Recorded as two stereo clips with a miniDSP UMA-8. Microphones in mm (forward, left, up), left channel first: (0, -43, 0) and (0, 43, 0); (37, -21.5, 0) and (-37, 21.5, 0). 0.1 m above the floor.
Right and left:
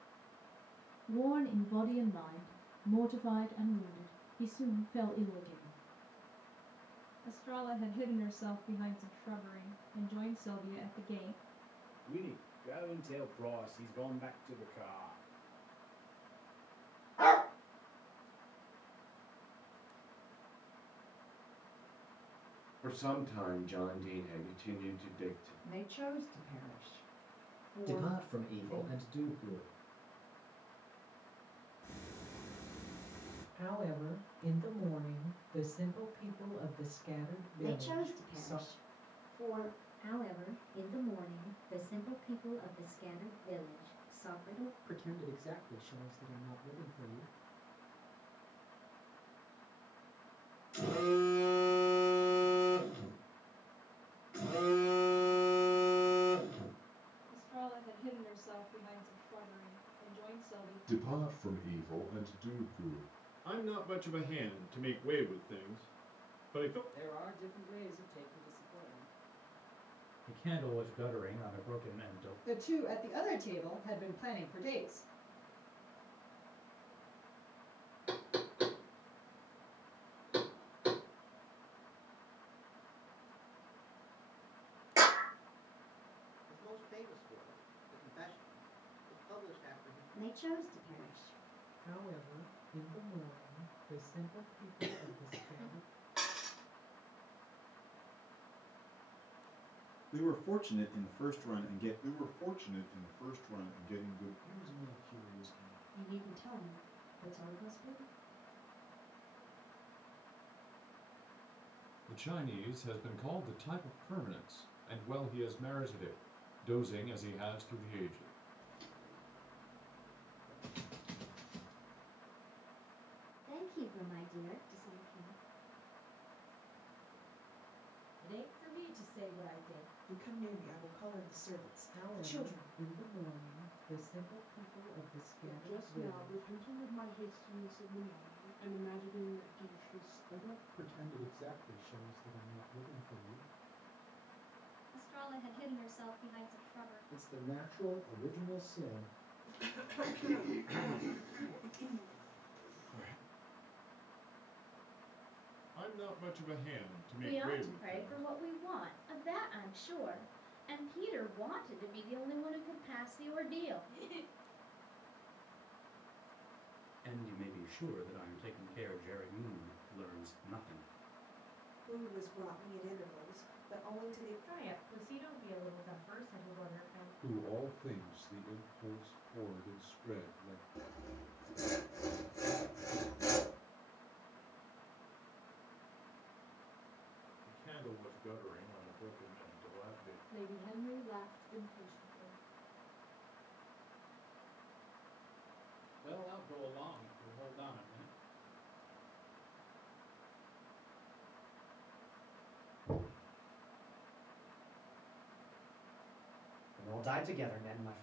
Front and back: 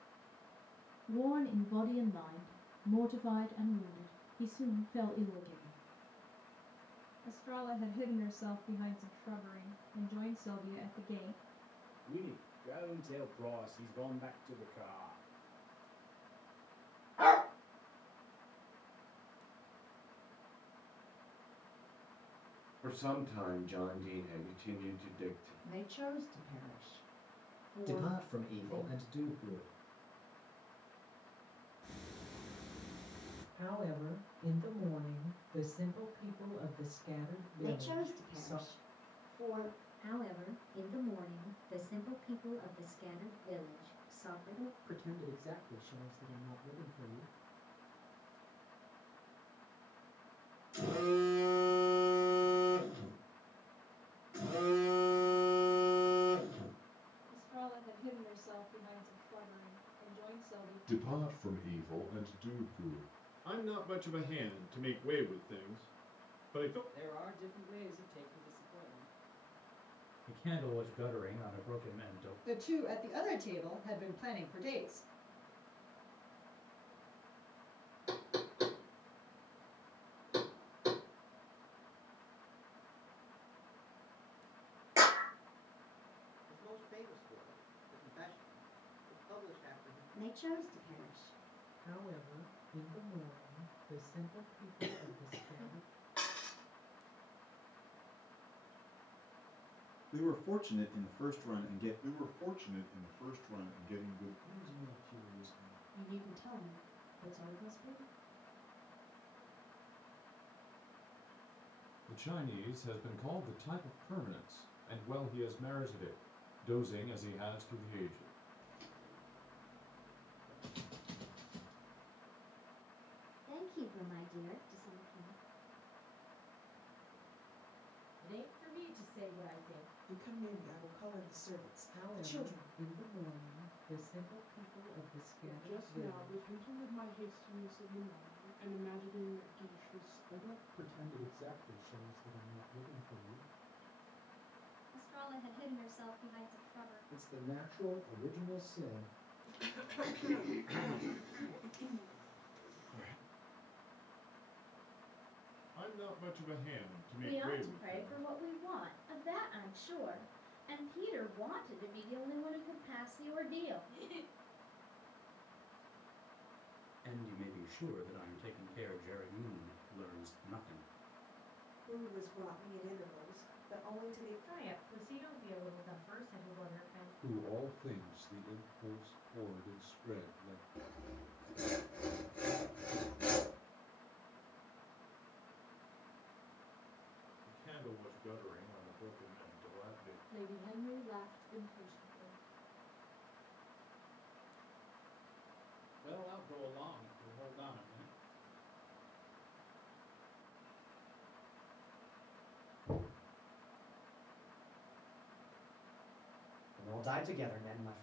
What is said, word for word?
Worn in body and mind, mortified and wounded, he soon fell ill again. Estralla had hidden herself behind some shrubbery and joined Sylvia at the gate. "Winnie, go and tell Price he's gone back to the car." For some time, John Dean had continued to dictate. They chose to perish. Depart from evil and do good. However, in the morning, the simple people of the scattered village... They chose to perish. For, however, in the morning, the simple people of the scattered village suffered... Don't pretend to exactly show us that I'm not living for you. Estralla had hidden herself behind some shrubbery and joined Sylvia. Depart from evil and do good. I'm not much of a hand to make way with things, but I don't... There are different ways of taking disappointment. The candle was guttering on a broken mantle. The two at the other table had been planning for days. His most famous work, The Confessions, was published after he... They chose to perish. However, in the morning, the simple people of the scattered... We were fortunate in the first run and get. We were fortunate in the first run and getting good. Here's a more curious thing. You needn't tell him. It's our recipe. The Chinese has been called the type of permanence, and well he has merited it, dozing as he has through the ages. Thank you, my dear, decided King. It ain't for me to say what I think. You come near me, I will call in the servants. However, the children. In the morning, the simple people of the scattered village. Just now, repenting of my hastiness of the morning and imagining that Guiche's... I don't pretend to exactly show us that I'm not living for you. Estralla had hidden herself behind some shrubbery. It's the natural, original sin. I'm not much of a hand to make way with things. We ought to pray for what we want, of that I'm sure. And Peter wanted to be the only one who could pass the ordeal. And you may be sure that I'm taking care Jerry Moon learns nothing. Food was brought me at intervals, but owing to the... Dry up, Pussy, don't be a little duffer, said her brother Count. Through all things the impulse poured and spread like... The candle was guttering on a broken mantle at the... Lady Henry laughed impatiently. Well, I'll go along if you'll hold on a minute. We'll all die together, men, my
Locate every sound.
1.1 s a woman speaking: 60° right, 1.3 m
7.2 s a woman speaking: 55° right, 1.2 m
12.1 s a man speaking: 150° left, 1.8 m
17.2 s a dog barking: 135° right, 1.6 m
22.8 s a man speaking: 160° right, 1.5 m
25.6 s a woman speaking: 75° right, 1.3 m
27.9 s a man speaking: 50° left, 1.7 m
31.8 s ticking: 110° right, 0.9 m
33.5 s a woman speaking: 155° left, 2.0 m
37.6 s a woman speaking: 130° left, 2.5 m
40.0 s a woman speaking: 110° right, 1.3 m
44.5 s a man speaking: 160° left, 1.1 m
50.7 s a phone buzzing: 165° right, 2.5 m
57.3 s a woman speaking: 175° left, 1.9 m
60.9 s a man speaking: 70° left, 2 m
63.5 s a man speaking: 90° left, 1.1 m
66.9 s a man speaking: 140° right, 2 m
70.3 s a man speaking: 50° left, 1.1 m
72.5 s a woman speaking: 125° right, 2 m
78.1 s knocking: 155° left, 1.9 m
85.0 s a clap: 120° left, 1.5 m
86.5 s a man speaking: 160° right, 1.3 m
90.1 s a woman speaking: 80° right, 1.6 m
91.8 s a woman speaking: 80° left, 1.2 m
94.8 s a cough: 25° left, 1.1 m
96.2 s dishes clattering: 20° left, 0.8 m
100.1 s a man speaking: 70° right, 1.3 m
102.0 s a man speaking: 140° right, 2.5 m
104.4 s a man speaking: 170° right, 1.4 m
105.9 s a woman speaking: 135° left, 2.5 m
112.1 s a man speaking: 15° left, 1.2 m
118.6 s footsteps: 80° left, 0.9 m; by 122.1 s straight behind, 1.4 m
123.5 s a woman speaking: 100° left, 1.2 m
128.2 s a woman speaking: 85° left, 2 m
130.1 s a woman speaking: 140° left, 1.9 m
131.9 s a woman speaking: 105° right, 1.6 m
135.4 s a woman speaking: 115° right, 1.4 m
140.3 s a man speaking: 145° left, 1.9 m
144.9 s a woman speaking: 170° right, 1.2 m
147.1 s a man speaking: 150° right, 2.5 m
149.5 s throat clearing: 75° left, 0.9 m
155.8 s a man speaking: 5° left, 1.1 m
157.2 s a woman speaking: 175° right, 1.4 m
163.9 s a giggle: 140° right, 2.0 m
167.0 s a man speaking: 50° left, 1.2 m
171.9 s a woman speaking: 105° left, 2.0 m
174.4 s a woman speaking: 80° left, 1.6 m
177.2 s a man speaking: 145° left, 1.7 m
180.8 s sawing: 95° right, 0.9 m
187.5 s a man speaking: 130° right, 1.2 m
190.3 s a woman speaking: 95° right, 1.5 m
196.0 s a man speaking: 125° left, 1.7 m
202.9 s knocking: 155° right, 2.5 m
206.8 s a man speaking: 140° left, 2.5 m